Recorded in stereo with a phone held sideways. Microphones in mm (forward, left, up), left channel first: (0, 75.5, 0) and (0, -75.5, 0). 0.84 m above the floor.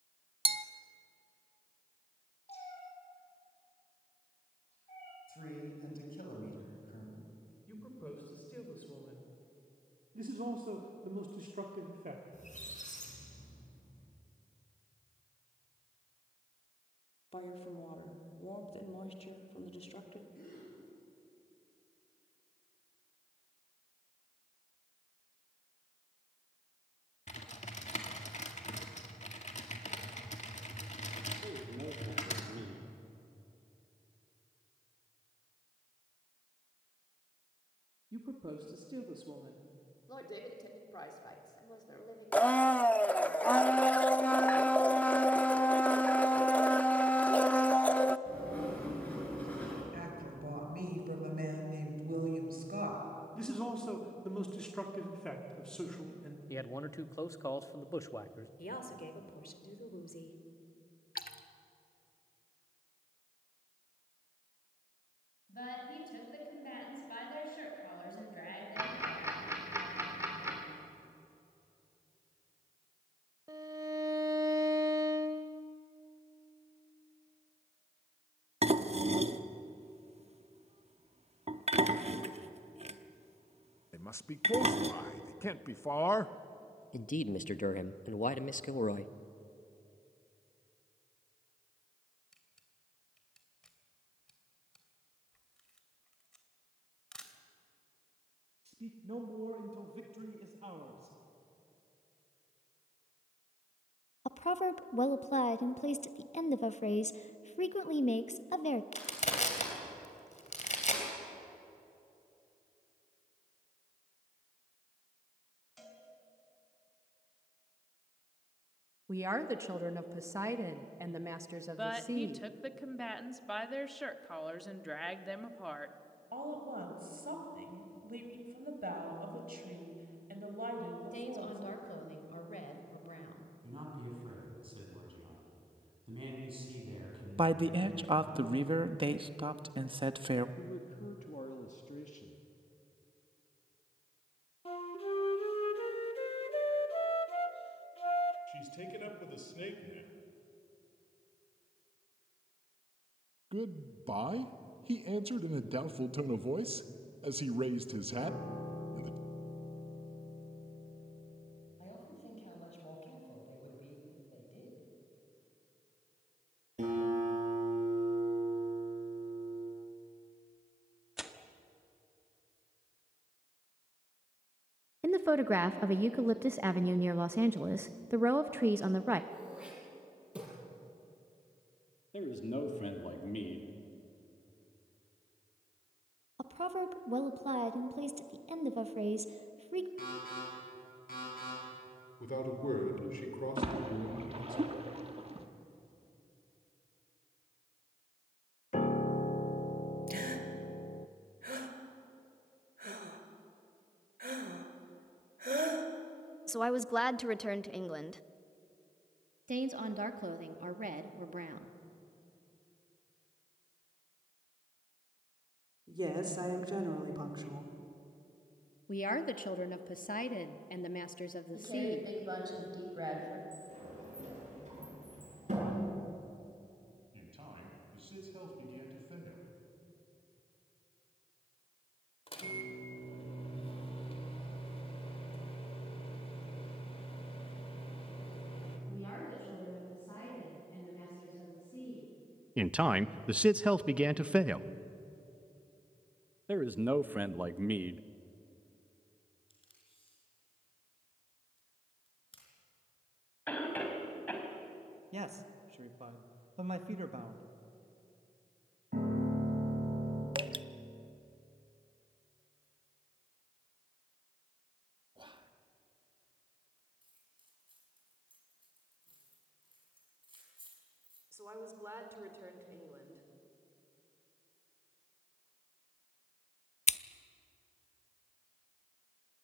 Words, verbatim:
Three and a kilometer, Colonel. You propose to steal this woman. This is also the most destructive effect. Fire from water, warmth and moisture from the destructive. You propose to steal this woman. Lord David attended prize fights and was their living. Actor bought me from a man named William Scott. This is also the most destructive effect of social and. He had one or two close calls from the bushwhackers. He also gave a portion to the woozy. But he took the combatants by their shirt collars and dragged them down. They must be close by. They can't be far. Indeed, Mister Durham. And why to Miss Gilroy? Speak no more until victory is ours. A proverb well applied and placed at the end of a phrase frequently makes a very... We are the children of Poseidon and the masters of but the sea. But he took the combatants by their shirt collars and dragged them apart. All at once, something leaped from the bough of a tree and alighted. Stains on dark clothing are red or brown. Do not be afraid, said Lord John. The man you see there can... By the edge of the river, they stopped and said farewell. We recur to our illustration. She's taken up with a snake now. Goodbye? He answered in a doubtful tone of voice as he raised his hat. And the... I often think how much more careful they would be if they did. In the photograph of a eucalyptus avenue near Los Angeles, the row of trees on the right. There is no friend like me. A proverb well applied and placed at the end of a phrase frequently. Without a word, she crossed the room. So I was glad to return to England. Stains on dark clothing are red or brown. Yes, I am generally punctual. We are the children of Poseidon and the masters of the sea. Carried a big bunch of deep Bradford. In time, the Cid's health began to fail. We are the children of Poseidon and the masters of the sea. In time, the Cid's health began to fail. There is no friend like Mead. Yes, she replied, but my feet are bound. So I was glad to return to England.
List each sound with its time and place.
0.5 s a bell: 40° right (ahead or behind), 0.8 m
2.5 s a cat meowing: 45° left (ahead or behind), 6.5 m
5.3 s a man speaking: 75° left (ahead or behind), 6 m
7.7 s a woman speaking: 10° left (ahead or behind), 3.5 m
10.2 s a man speaking: 65° right (ahead or behind), 1.7 m
12.3 s a squeak: 55° left (ahead or behind), 3.5 m
17.3 s a woman speaking: 45° left (ahead or behind), 2.5 m
20.4 s a gasp: 75° left (ahead or behind), 8 m
27.3 s typing on a keyboard: 50° left (ahead or behind), 1.9 m
31.4 s a man speaking: 50° right (ahead or behind), 1.7 m
38.1 s a woman speaking: 30° right (ahead or behind), 1.4 m
40.1 s a woman speaking: 25° left (ahead or behind), 2 m
42.3 s a blender: 10° left (ahead or behind), 0.6 m
48.3 s writing: 10° left (ahead or behind), 6 m
49.9 s a woman speaking: 80° right, 5 m
53.4 s a man speaking: 5° left (ahead or behind), 2 m
56.5 s a man speaking: 20° left (ahead or behind), 0.9 m
58.6 s a woman speaking: 75° left (ahead or behind), 2.5 m
61.1 s a splash: 75° left (ahead or behind), 1.2 m
65.5 s a woman speaking: 75° left (ahead or behind), 7 m
68.8 s ticking: 20° right (ahead or behind), 3.5 m
73.5 s a violin: 25° right (ahead or behind), 0.8 m
78.6 s dishes clattering: 45° right (ahead or behind), 0.8 m
83.9 s a man speaking: 20° left (ahead or behind), 0.5 m
86.9 s a man speaking: 60° left (ahead or behind), 0.7 m
92.3 s a camera shutter: 5° left (ahead or behind), 2.5 m
98.7 s a man speaking: 45° right (ahead or behind), 1.6 m
104.2 s a woman speaking: 50° left (ahead or behind), 0.8 m
108.9 s crushing: 55° left (ahead or behind), 3.5 m
115.8 s a cowbell: centre (ahead or behind), 5 m
119.1 s a woman speaking: 20° right (ahead or behind), 1.2 m
121.7 s a woman speaking: centre (ahead or behind), 1.2 m
126.3 s a woman speaking: 75° right (ahead or behind), 4 m
131.1 s a woman speaking: 55° left (ahead or behind), 3 m
133.6 s a man speaking: 35° right (ahead or behind), 7 m
137.4 s a man speaking: 35° right (ahead or behind), 1.0 m
140.6 s a man speaking: 55° left (ahead or behind), 1.3 m
144.7 s a flute: 40° left (ahead or behind), 1.1 m
148.5 s a man speaking: 60° left (ahead or behind), 2.5 m
153.5 s a man speaking: 40° right (ahead or behind), 1.0 m
158.2 s a piano: 75° left (ahead or behind), 5.5 m
161.8 s a man speaking: 45° left (ahead or behind), 6 m
166.8 s a guitar: 55° right (ahead or behind), 6.5 m
171.2 s tearing paper: centre (ahead or behind), 1.4 m
175.0 s a woman speaking: 15° right (ahead or behind), 0.6 m
179.3 s throat clearing: 5° right (ahead or behind), 7 m
182.1 s a man speaking: 50° left (ahead or behind), 1.9 m
186.4 s a woman speaking: 45° right (ahead or behind), 1.1 m
190.0 s an alarm: 75° left (ahead or behind), 10 m
192.2 s a man speaking: 70° left (ahead or behind), 3.5 m
193.6 s a splash: 40° right (ahead or behind), 1.5 m
198.7 s a piano: 55° left (ahead or behind), 0.6 m
200.1 s a gasp: 75° right (ahead or behind), 1.8 m
206.5 s a woman speaking: 5° left (ahead or behind), 0.5 m
209.5 s a woman speaking: 60° right (ahead or behind), 1.4 m
215.9 s a woman speaking: 30° right (ahead or behind), 3 m
218.9 s a woman speaking: 65° left (ahead or behind), 1.1 m
221.5 s a woman speaking: 25° right (ahead or behind), 5.5 m
223.5 s a sliding door: 55° right (ahead or behind), 9.5 m
227.1 s a man speaking: 40° right (ahead or behind), 5.5 m
232.3 s a microwave: 40° left (ahead or behind), 3 m
238.9 s a woman speaking: 30° left (ahead or behind), 7.5 m
242.6 s a man speaking: 10° right (ahead or behind), 0.5 m
246.5 s a man speaking: 10° right (ahead or behind), 0.6 m
249.5 s tape being pulled: 35° left (ahead or behind), 5 m
253.5 s a cough: 10° left (ahead or behind), 4.5 m
255.1 s a man speaking: 45° right (ahead or behind), 1.4 m
258.9 s a piano: 75° right (ahead or behind), 5 m
260.4 s dripping: 35° right (ahead or behind), 0.6 m
265.1 s whispering: 30° right (ahead or behind), 1.3 m
267.0 s keys jangling: 35° right (ahead or behind), 6 m
271.3 s a woman speaking: 15° right (ahead or behind), 3 m
276.9 s scissors: 50° left (ahead or behind), 0.5 m